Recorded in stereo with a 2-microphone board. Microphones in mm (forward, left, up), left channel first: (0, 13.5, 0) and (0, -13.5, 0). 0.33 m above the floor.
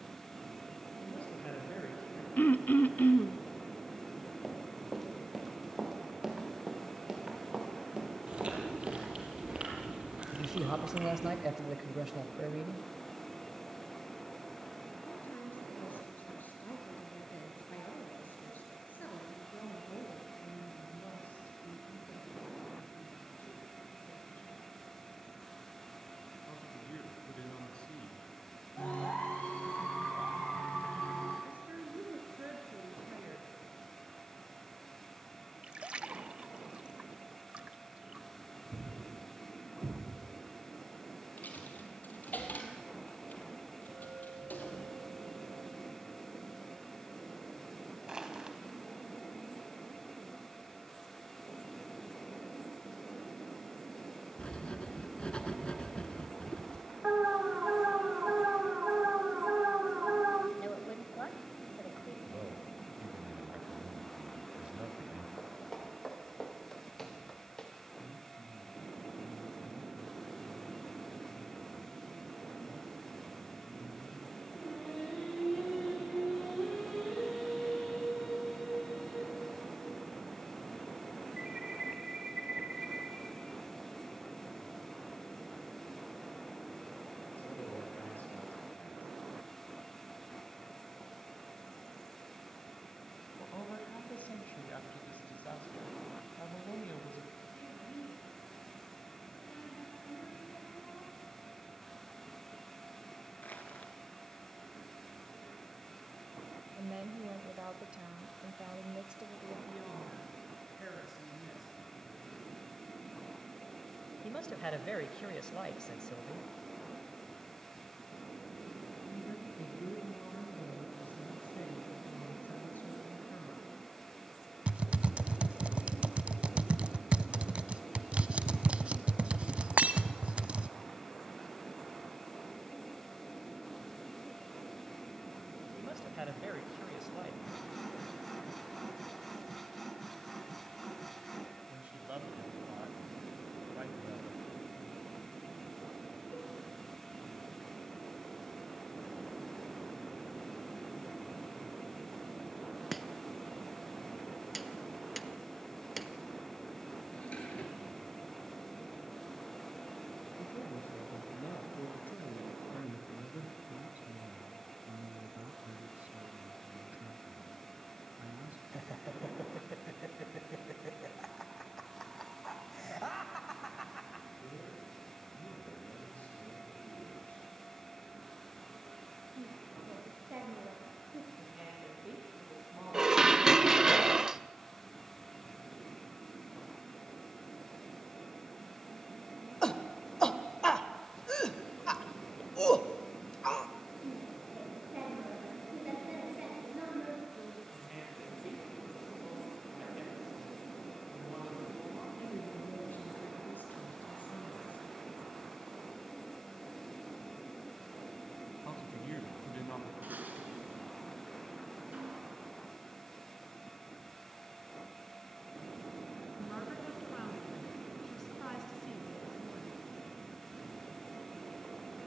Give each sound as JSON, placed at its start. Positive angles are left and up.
{"t": 1.0, "sound": "a man speaking", "side_deg": 55, "distance_m": 5.5}
{"t": 2.4, "sound": "throat clearing", "side_deg": 80, "distance_m": 0.9}
{"t": 4.4, "sound": "running footsteps", "side_deg": 10, "distance_m": 5.0}
{"t": 8.3, "sound": "chewing", "side_deg": -35, "distance_m": 3.5}
{"t": 10.3, "sound": "a man speaking", "side_deg": -15, "distance_m": 1.2}
{"t": 15.0, "sound": "a woman speaking", "side_deg": 80, "distance_m": 5.0}
{"t": 20.3, "sound": "a woman speaking", "side_deg": 80, "distance_m": 9.5}
{"t": 26.5, "sound": "a man speaking", "side_deg": 35, "distance_m": 4.5}
{"t": 28.8, "sound": "a clap", "side_deg": 65, "distance_m": 9.0}
{"t": 31.4, "sound": "a woman speaking", "side_deg": -65, "distance_m": 5.0}
{"t": 35.6, "sound": "a splash", "side_deg": -40, "distance_m": 0.6}
{"t": 38.7, "sound": "a thud", "side_deg": -45, "distance_m": 4.0}
{"t": 41.4, "sound": "a dropped coin", "side_deg": 80, "distance_m": 2.5}
{"t": 43.9, "sound": "a clink", "side_deg": -85, "distance_m": 8.5}
{"t": 48.1, "sound": "crushing", "side_deg": -25, "distance_m": 2.5}
{"t": 54.4, "sound": "writing", "side_deg": 30, "distance_m": 2.0}
{"t": 57.0, "sound": "an alarm", "side_deg": -40, "distance_m": 1.2}
{"t": 60.6, "sound": "a woman speaking", "side_deg": 35, "distance_m": 1.9}
{"t": 62.2, "sound": "a man speaking", "side_deg": -40, "distance_m": 1.7}
{"t": 65.4, "sound": "footsteps", "side_deg": 10, "distance_m": 6.0}
{"t": 68.0, "sound": "a man speaking", "side_deg": 20, "distance_m": 5.5}
{"t": 74.5, "sound": "singing", "side_deg": 10, "distance_m": 9.5}
{"t": 81.4, "sound": "an alarm", "side_deg": -25, "distance_m": 3.0}
{"t": 87.4, "sound": "a man speaking", "side_deg": 75, "distance_m": 8.5}
{"t": 93.4, "sound": "a woman speaking", "side_deg": 55, "distance_m": 2.5}
{"t": 97.5, "sound": "a woman speaking", "side_deg": 60, "distance_m": 9.5}
{"t": 103.4, "sound": "crushing", "side_deg": 65, "distance_m": 1.9}
{"t": 106.8, "sound": "a woman speaking", "side_deg": -35, "distance_m": 1.1}
{"t": 109.7, "sound": "a man speaking", "side_deg": 0, "distance_m": 5.0}
{"t": 114.2, "sound": "a man speaking", "side_deg": 25, "distance_m": 1.5}
{"t": 119.1, "sound": "a woman speaking", "side_deg": 80, "distance_m": 5.0}
{"t": 124.7, "sound": "typing on a keyboard", "side_deg": -40, "distance_m": 0.7}
{"t": 129.8, "sound": "breaking glass", "side_deg": -55, "distance_m": 0.9}
{"t": 135.8, "sound": "a man speaking", "side_deg": -20, "distance_m": 1.5}
{"t": 137.4, "sound": "sawing", "side_deg": 10, "distance_m": 2.5}
{"t": 141.7, "sound": "a man speaking", "side_deg": -50, "distance_m": 2.5}
{"t": 146.3, "sound": "a cowbell", "side_deg": 75, "distance_m": 3.5}
{"t": 152.9, "sound": "chopping", "side_deg": 5, "distance_m": 0.9}
{"t": 157.1, "sound": "a drawer", "side_deg": 40, "distance_m": 4.0}
{"t": 160.4, "sound": "a man speaking", "side_deg": 80, "distance_m": 5.0}
{"t": 163.7, "sound": "a man speaking", "side_deg": -60, "distance_m": 3.0}
{"t": 168.7, "sound": "laughter", "side_deg": 10, "distance_m": 2.0}
{"t": 174.4, "sound": "a man speaking", "side_deg": 65, "distance_m": 9.0}
{"t": 179.3, "sound": "a woman speaking", "side_deg": -70, "distance_m": 6.5}
{"t": 181.4, "sound": "a woman speaking", "side_deg": -20, "distance_m": 9.5}
{"t": 182.9, "sound": "dishes clattering", "side_deg": -25, "distance_m": 0.5}
{"t": 189.6, "sound": "a shout", "side_deg": 20, "distance_m": 1.2}
{"t": 194.0, "sound": "a woman speaking", "side_deg": -35, "distance_m": 8.0}
{"t": 197.7, "sound": "a woman speaking", "side_deg": -10, "distance_m": 8.0}
{"t": 202.2, "sound": "a woman speaking", "side_deg": 75, "distance_m": 4.5}
{"t": 208.7, "sound": "a man speaking", "side_deg": 35, "distance_m": 2.0}
{"t": 210.0, "sound": "dishes clattering", "side_deg": -75, "distance_m": 2.5}
{"t": 211.9, "sound": "a snare drum", "side_deg": -55, "distance_m": 5.5}
{"t": 216.4, "sound": "a woman speaking", "side_deg": 15, "distance_m": 4.5}